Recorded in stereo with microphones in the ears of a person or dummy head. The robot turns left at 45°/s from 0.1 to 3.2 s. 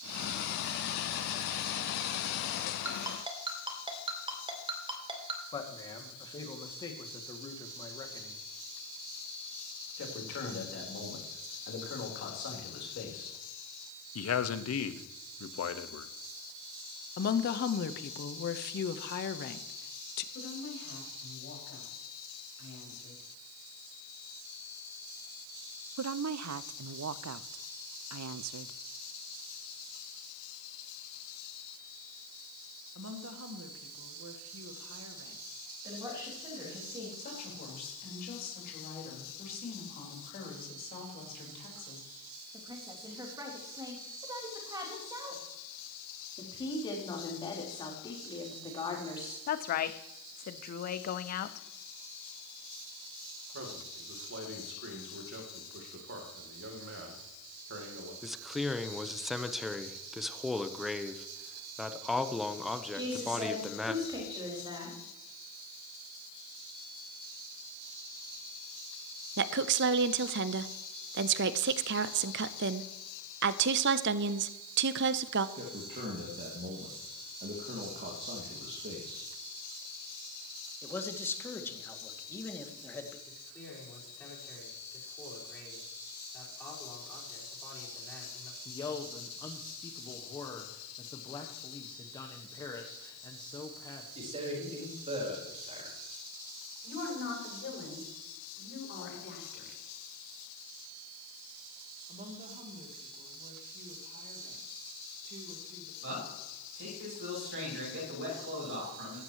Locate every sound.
2.9 s a ringtone: 10° right (ahead or behind), 2 m; by 5.4 s 25° right (ahead or behind), 2 m
5.5 s a man speaking: 25° left (ahead or behind), 2 m
10.0 s a man speaking: 60° left (ahead or behind), 4 m
14.2 s a man speaking: 80° left, 1.2 m
17.2 s a woman speaking: 50° left (ahead or behind), 1.0 m
20.3 s a woman speaking: 65° left (ahead or behind), 5.5 m
26.0 s a woman speaking: 75° right (ahead or behind), 0.5 m
33.0 s a woman speaking: 75° right (ahead or behind), 1.9 m
35.8 s a woman speaking: 25° right (ahead or behind), 4.5 m
37.2 s a woman speaking: 50° left (ahead or behind), 4.5 m
42.5 s a woman speaking: 15° right (ahead or behind), 3.5 m
46.4 s a woman speaking: 25° left (ahead or behind), 4 m
49.5 s a woman speaking: 50° left (ahead or behind), 0.9 m
53.5 s a man speaking: 60° right (ahead or behind), 3 m
58.2 s a man speaking: centre (ahead or behind), 0.8 m
62.9 s a woman speaking: 20° right (ahead or behind), 5.5 m
69.4 s a woman speaking: 55° right (ahead or behind), 0.5 m
75.6 s a man speaking: 45° right (ahead or behind), 2.5 m
80.8 s a man speaking: 10° left (ahead or behind), 2 m
83.3 s a man speaking: 10° left (ahead or behind), 5 m
88.7 s a man speaking: 20° left (ahead or behind), 1.4 m
94.2 s a man speaking: 30° right (ahead or behind), 4.5 m
96.8 s a woman speaking: 65° left (ahead or behind), 7.5 m
102.1 s a woman speaking: 35° right (ahead or behind), 3 m
106.0 s a man speaking: 60° right (ahead or behind), 7.5 m